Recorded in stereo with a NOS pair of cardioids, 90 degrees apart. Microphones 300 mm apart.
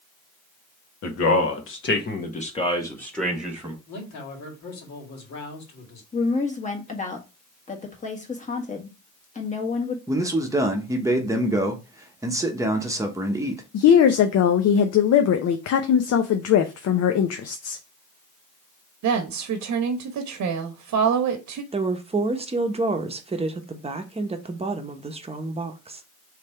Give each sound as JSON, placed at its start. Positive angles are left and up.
{"t": 1.0, "sound": "a man speaking", "azimuth_deg": 60, "distance_m": 1.6}
{"t": 3.9, "sound": "a man speaking", "azimuth_deg": 65, "distance_m": 2.5}
{"t": 6.1, "sound": "a woman speaking", "azimuth_deg": 25, "distance_m": 1.6}
{"t": 10.1, "sound": "a man speaking", "azimuth_deg": -10, "distance_m": 1.0}
{"t": 13.7, "sound": "a woman speaking", "azimuth_deg": 55, "distance_m": 0.7}
{"t": 19.0, "sound": "a woman speaking", "azimuth_deg": -70, "distance_m": 1.0}
{"t": 21.7, "sound": "a woman speaking", "azimuth_deg": -20, "distance_m": 0.9}